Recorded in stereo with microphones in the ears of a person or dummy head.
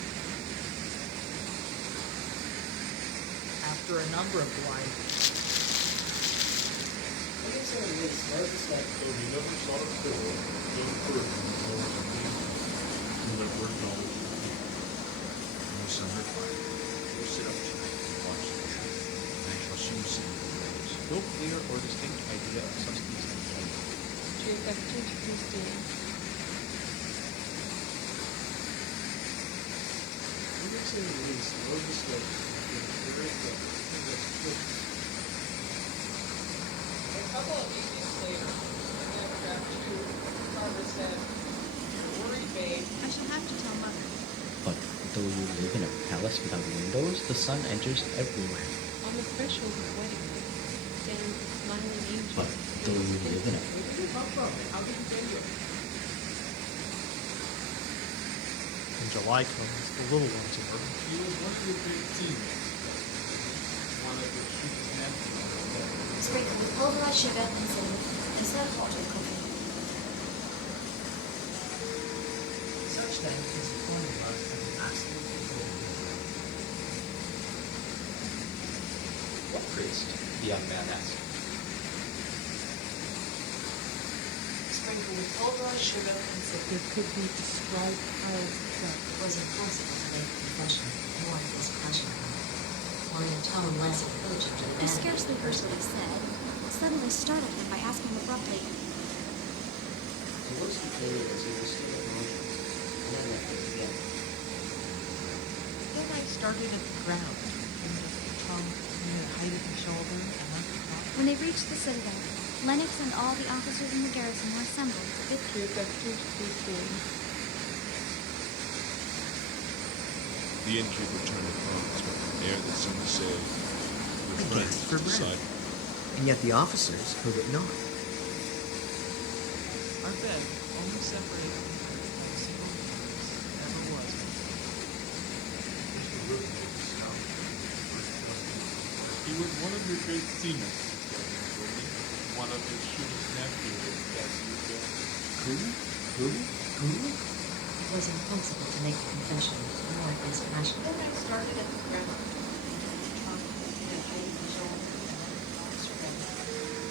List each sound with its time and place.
3.6 s a man speaking: 60° right (ahead or behind), 0.6 m
5.1 s crumpling: 55° left (ahead or behind), 0.5 m
7.4 s a man speaking: 50° left (ahead or behind), 5 m
9.0 s a man speaking: 75° left (ahead or behind), 2.5 m
15.7 s a man speaking: 65° left (ahead or behind), 1.7 m
21.1 s a man speaking: 35° left (ahead or behind), 0.6 m
24.4 s a woman speaking: 45° left (ahead or behind), 0.7 m
30.6 s a man speaking: 75° left (ahead or behind), 2.5 m
37.1 s a woman speaking: 40° left (ahead or behind), 3 m
43.0 s a woman speaking: 60° left (ahead or behind), 0.8 m
44.6 s a man speaking: 10° right (ahead or behind), 0.7 m
49.0 s a woman speaking: 40° right (ahead or behind), 0.8 m
52.4 s a man speaking: 80° left, 2.5 m
53.7 s a man speaking: 70° left (ahead or behind), 1.6 m
59.0 s a man speaking: 60° left (ahead or behind), 0.5 m
61.1 s a man speaking: 85° left, 3.5 m
66.2 s a woman speaking: 85° left, 4.5 m
72.9 s a man speaking: 80° left, 5.5 m
79.5 s a man speaking: 70° left (ahead or behind), 3.5 m
84.7 s a woman speaking: 75° left (ahead or behind), 4.5 m
86.7 s a woman speaking: 45° right (ahead or behind), 1.0 m
89.1 s a woman speaking: 65° left (ahead or behind), 4.5 m
94.8 s a woman speaking: 70° right (ahead or behind), 0.9 m
100.4 s a man speaking: 50° left (ahead or behind), 3 m
105.9 s a woman speaking: 70° left (ahead or behind), 0.8 m
111.2 s a woman speaking: 60° left (ahead or behind), 0.6 m
115.5 s a woman speaking: 10° left (ahead or behind), 1.5 m
120.6 s a man speaking: 40° right (ahead or behind), 0.5 m
124.4 s a man speaking: 70° left (ahead or behind), 1.0 m
130.0 s a woman speaking: 75° right (ahead or behind), 0.8 m
135.9 s a man speaking: 85° left, 4.5 m
139.2 s a man speaking: 5° left (ahead or behind), 1.4 m
145.4 s a man speaking: 20° left (ahead or behind), 1.7 m
147.8 s a woman speaking: 45° right (ahead or behind), 1.6 m
150.8 s a woman speaking: 80° left, 5.5 m